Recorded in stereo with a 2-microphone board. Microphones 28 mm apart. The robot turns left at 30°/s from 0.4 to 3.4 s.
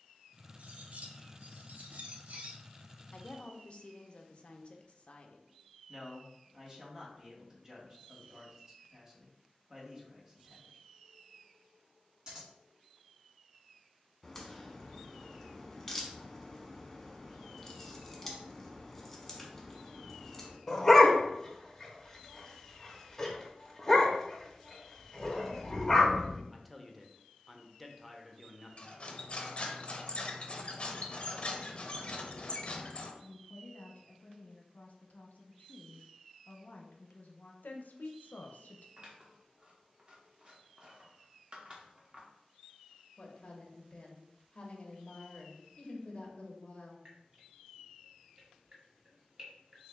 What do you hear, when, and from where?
0.6 s cutlery clinking: 65° right, 0.5 m; by 2.6 s 125° right, 0.5 m
3.1 s a woman speaking: 45° left (ahead or behind), 0.6 m; by 5.5 s 40° left (ahead or behind), 0.6 m
5.9 s a man speaking: 25° right (ahead or behind), 1.3 m
12.3 s scissors: 20° right (ahead or behind), 1.7 m
14.2 s a crack: 10° left (ahead or behind), 0.9 m
20.7 s a dog barking: 15° left (ahead or behind), 0.7 m
26.5 s a man speaking: 5° left (ahead or behind), 0.6 m
28.8 s cutlery clinking: 40° left (ahead or behind), 0.5 m
33.2 s a woman speaking: 70° left (ahead or behind), 0.8 m
37.6 s a woman speaking: 80° left, 0.5 m
39.0 s scissors: 35° right (ahead or behind), 0.8 m
43.2 s a woman speaking: 35° left (ahead or behind), 1.1 m
47.0 s dripping: 35° right (ahead or behind), 1.5 m